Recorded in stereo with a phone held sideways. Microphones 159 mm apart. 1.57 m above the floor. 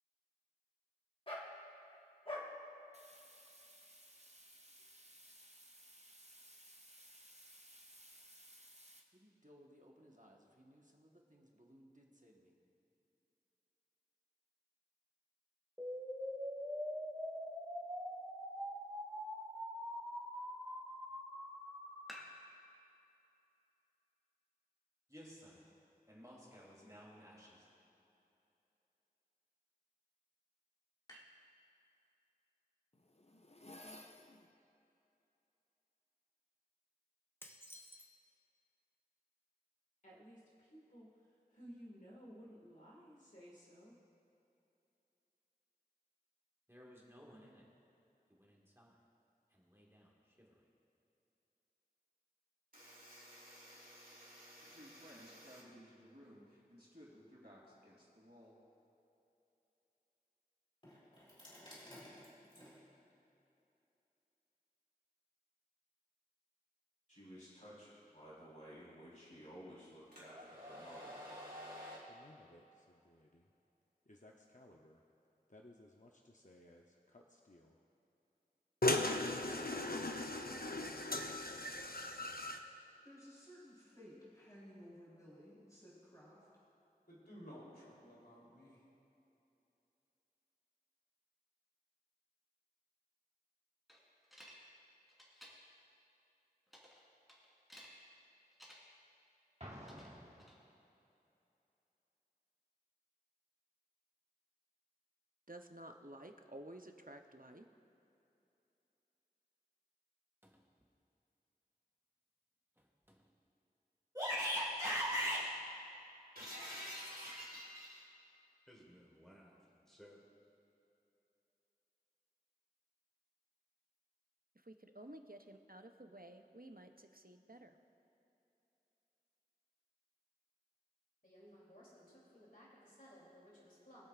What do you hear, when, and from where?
1.3 s a dog barking: 35° left (ahead or behind), 1.2 m
2.9 s frying: 45° right (ahead or behind), 0.8 m
9.1 s a man speaking: 50° right (ahead or behind), 1.2 m
15.8 s an explosion: 5° right (ahead or behind), 1.8 m
22.1 s dishes clattering: centre (ahead or behind), 1.4 m
25.1 s a man speaking: 20° right (ahead or behind), 3 m
31.1 s dishes clattering: 30° left (ahead or behind), 2.5 m
32.9 s a zipper: 40° left (ahead or behind), 0.6 m
37.4 s dishes clattering: 15° left (ahead or behind), 0.7 m
40.0 s a woman speaking: 50° left (ahead or behind), 1.7 m
46.7 s a man speaking: 15° right (ahead or behind), 1.6 m
52.7 s a buzzer: 60° right (ahead or behind), 2 m
54.6 s a woman speaking: 85° right, 3 m
60.8 s dripping: 35° left (ahead or behind), 4 m
67.1 s a man speaking: 50° left (ahead or behind), 3.5 m
70.1 s a hair dryer: 80° right, 2.5 m
72.1 s a man speaking: 50° left (ahead or behind), 0.6 m
78.8 s a drill: 70° left (ahead or behind), 0.6 m
83.0 s a woman speaking: 20° left (ahead or behind), 4 m
87.1 s a man speaking: 80° left, 3 m
93.9 s a dropped coin: centre (ahead or behind), 2 m
99.6 s an explosion: 45° right (ahead or behind), 1.4 m
105.5 s a woman speaking: 60° right (ahead or behind), 0.7 m
110.4 s a cupboard door: 15° right (ahead or behind), 0.9 m
114.2 s a shout: 20° right (ahead or behind), 1.7 m
116.3 s breaking glass: 70° right (ahead or behind), 3 m
118.7 s a man speaking: 5° left (ahead or behind), 1.4 m
124.5 s a woman speaking: 65° right (ahead or behind), 0.6 m
131.2 s a woman speaking: 65° left (ahead or behind), 3 m